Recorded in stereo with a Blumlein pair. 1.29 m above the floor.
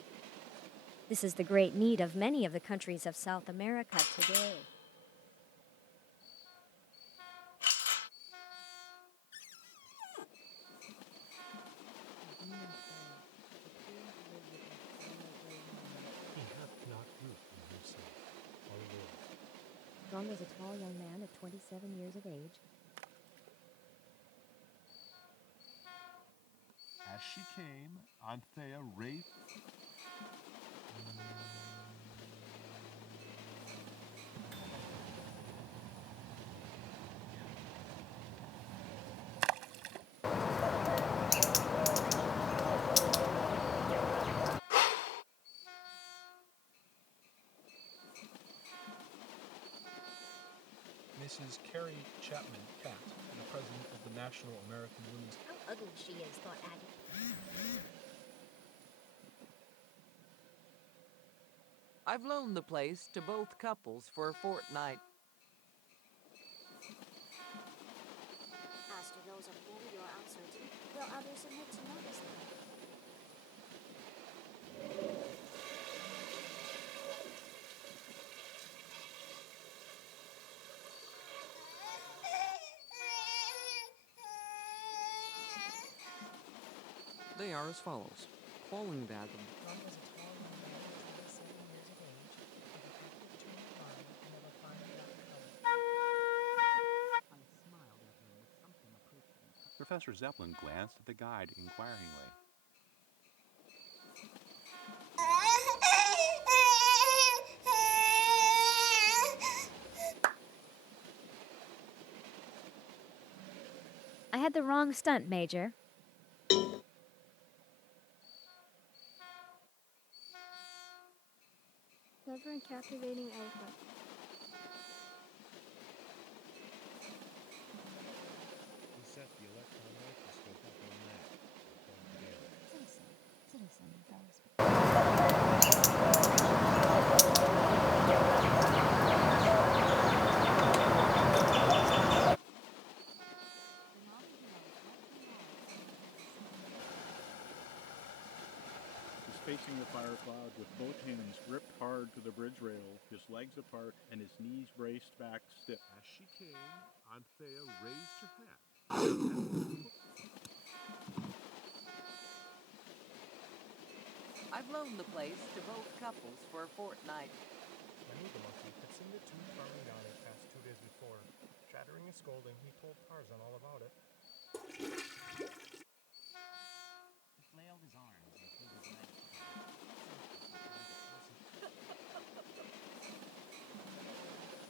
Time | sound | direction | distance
1.1 | a woman speaking | 30° right | ?
3.9 | a rattle | 60° left | ?
9.3 | a cupboard door | 55° left | ?
12.2 | a woman speaking | 35° left | ?
16.4 | a man speaking | 55° right | ?
20.1 | a woman speaking | straight ahead | ?
23.0 | a splash | 55° right | ?
27.1 | a man speaking | 20° left | ?
30.7 | a microwave | 10° right | ?
34.4 | a splash | 35° right | ?
40.2 | a bird | 20° left | ?
44.7 | breathing | 50° left | ?
51.2 | a man speaking | 25° right | ?
55.5 | a woman speaking | 20° left | ?
57.0 | a phone buzzing | 65° left | ?
62.1 | a woman speaking | 40° right | ?
68.9 | a woman speaking | 5° left | ?
74.6 | a toilet flushing | 35° right | ?
81.5 | a baby crying | 50° left | ?
87.3 | a man speaking | straight ahead | ?
89.6 | a woman speaking | 50° left | ?
95.6 | a flute | 50° left | ?
97.3 | a man speaking | 5° right | ?
99.8 | a man speaking | 55° right | ?
105.2 | a baby crying | 25° right | ?
110.2 | a clap | 50° right | ?
114.3 | a woman speaking | 15° left | ?
116.5 | a cowbell | 40° left | ?
122.3 | a woman speaking | 5° left | ?
129.0 | a man speaking | 20° left | ?
132.7 | a woman speaking | 45° right | ?
134.6 | a bird | 5° left | ?
143.9 | a woman speaking | 55° right | ?
146.8 | crushing | 55° left | ?
149.3 | a man speaking | 45° left | ?
155.9 | a man speaking | 5° left | ?
158.9 | tape being pulled | straight ahead | ?
164.5 | a woman speaking | 5° right | ?
168.1 | a man speaking | 60° right | ?
174.5 | a toilet flushing | straight ahead | ?
177.4 | a man speaking | 35° left | ?
181.5 | laughter | 55° right | ?